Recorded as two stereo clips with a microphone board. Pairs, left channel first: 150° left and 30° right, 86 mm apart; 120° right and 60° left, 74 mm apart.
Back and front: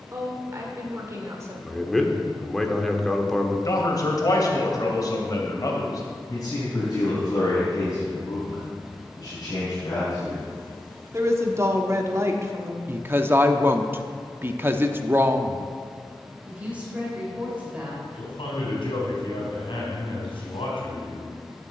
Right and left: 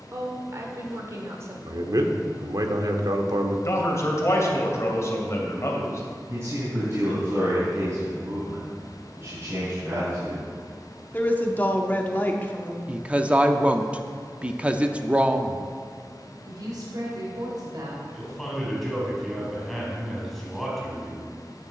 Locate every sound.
0.1 s a woman speaking: 20° left, 2 m
1.6 s a man speaking: 65° left, 1.2 m
3.6 s a man speaking: 170° right, 2 m
6.3 s a man speaking: 110° left, 3.5 m
11.1 s a woman speaking: 70° right, 1.1 m
12.9 s a woman speaking: straight ahead, 0.6 m
16.5 s a woman speaking: 45° left, 3 m
18.1 s a man speaking: 150° left, 3.5 m